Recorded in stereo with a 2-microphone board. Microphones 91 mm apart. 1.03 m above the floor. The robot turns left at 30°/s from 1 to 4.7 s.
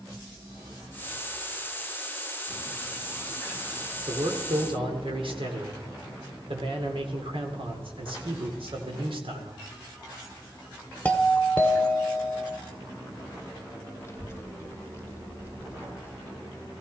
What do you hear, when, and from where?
4.1 s a man speaking: 55° right (ahead or behind), 2.5 m; by 9.6 s 70° right (ahead or behind), 2.5 m
11.1 s a doorbell: 20° left (ahead or behind), 1.2 m
14.0 s a child speaking: 30° left (ahead or behind), 1.4 m